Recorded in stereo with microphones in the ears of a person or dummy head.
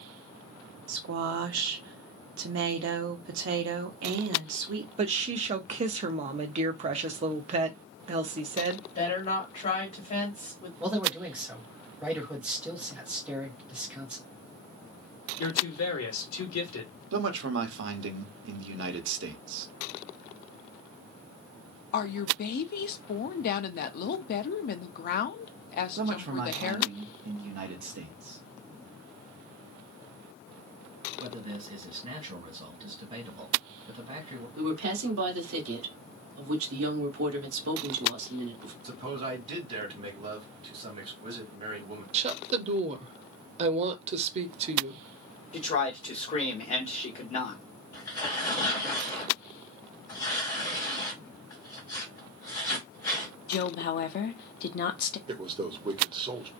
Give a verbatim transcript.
squash, tomato, potato, and sweet. But she shall kiss her mama, dear precious little pet, Elsie said. Better not try to fence with... While they were doing so, Riderhood still sat staring disconsolate. You're too various, too gifted. So much for my finding in the United States. Are your babies born down in that little bedroom in the ground? Asked so much for my finding in the United States. Whether this is its natural result is debatable, but the factory... We were passing by the thicket, of which the young reporter had spoken to us a minute before. Suppose I did dare to make love to some exquisite married woman. Shut the door. I want to speak to you. She tried to scream, and she could not. Job, however, did not stick. It was those wicked soldiers.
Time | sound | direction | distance
0.9 | a woman speaking | 65° right (ahead or behind) | 0.8 m
5.0 | a woman speaking | 35° right (ahead or behind) | 0.5 m
8.9 | a woman speaking | 45° left (ahead or behind) | 1.4 m
10.8 | a man speaking | 5° right (ahead or behind) | 0.8 m
15.4 | a man speaking | 75° left (ahead or behind) | 1.0 m
17.1 | a man speaking | 75° right (ahead or behind) | 0.8 m
21.9 | a woman speaking | 50° left (ahead or behind) | 0.5 m
26.0 | a man speaking | 50° right (ahead or behind) | 0.6 m
31.2 | a man speaking | 35° right (ahead or behind) | 1.6 m
34.6 | a woman speaking | 85° right | 1.1 m
38.8 | a man speaking | 35° right (ahead or behind) | 1.6 m
42.1 | a woman speaking | 40° right (ahead or behind) | 0.6 m
45.5 | a man speaking | 40° left (ahead or behind) | 1.1 m
47.9 | tearing paper | 25° left (ahead or behind) | 1.6 m
53.5 | a woman speaking | 55° left (ahead or behind) | 0.6 m
55.3 | a man speaking | 30° right (ahead or behind) | 0.6 m